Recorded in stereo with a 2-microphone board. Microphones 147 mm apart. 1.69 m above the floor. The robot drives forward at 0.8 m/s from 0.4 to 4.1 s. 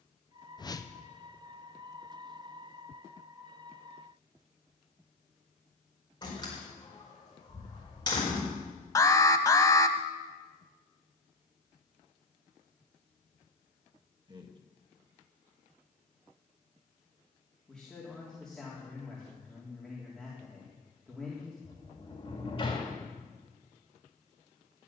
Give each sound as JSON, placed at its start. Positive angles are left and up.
{"t": 0.6, "sound": "a whoosh", "side_deg": 30, "distance_m": 0.6}
{"t": 6.2, "sound": "a door slam", "side_deg": 30, "distance_m": 5.0}
{"t": 8.9, "sound": "an alarm", "side_deg": 25, "distance_m": 0.8}
{"t": 14.3, "sound": "a man speaking", "side_deg": -30, "distance_m": 1.7}
{"t": 17.7, "sound": "a man speaking", "side_deg": 5, "distance_m": 3.5}
{"t": 21.6, "sound": "a sliding door", "side_deg": 40, "distance_m": 3.0}